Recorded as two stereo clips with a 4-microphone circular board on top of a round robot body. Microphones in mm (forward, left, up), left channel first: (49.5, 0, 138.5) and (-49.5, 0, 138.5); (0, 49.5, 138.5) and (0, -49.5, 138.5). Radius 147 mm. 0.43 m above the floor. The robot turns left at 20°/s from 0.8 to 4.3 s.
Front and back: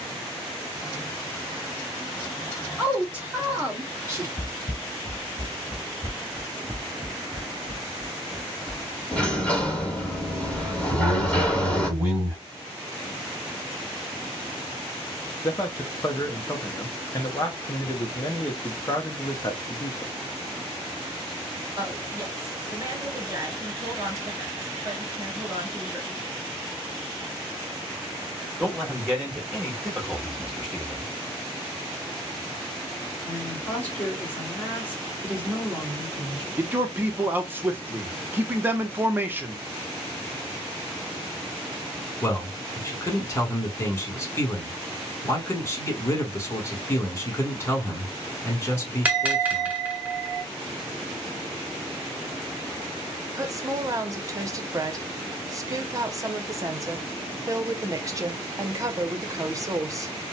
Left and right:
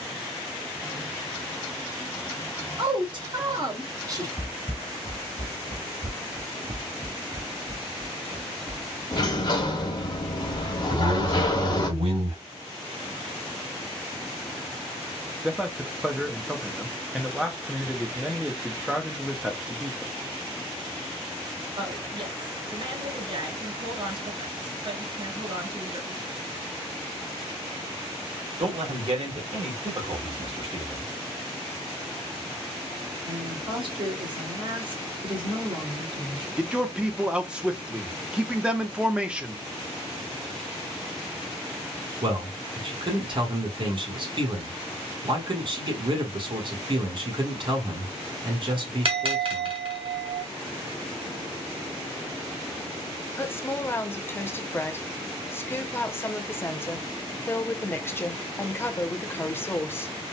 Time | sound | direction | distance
2.8 | a woman speaking | 100° right | 2 m
4.4 | footsteps | 15° right | 1.0 m
9.1 | a sliding door | 75° left | 1.5 m
10.9 | a man speaking | 110° right | 2.5 m
15.4 | a man speaking | 10° right | 0.8 m
21.8 | a woman speaking | 120° right | 2.5 m
28.6 | a man speaking | 100° right | 2 m
33.2 | a woman speaking | 75° right | 2 m
36.6 | a man speaking | 155° right | 0.9 m
42.2 | a man speaking | 65° right | 1.7 m
49.0 | a bell | 105° right | 1.3 m
53.4 | a woman speaking | 145° left | 0.9 m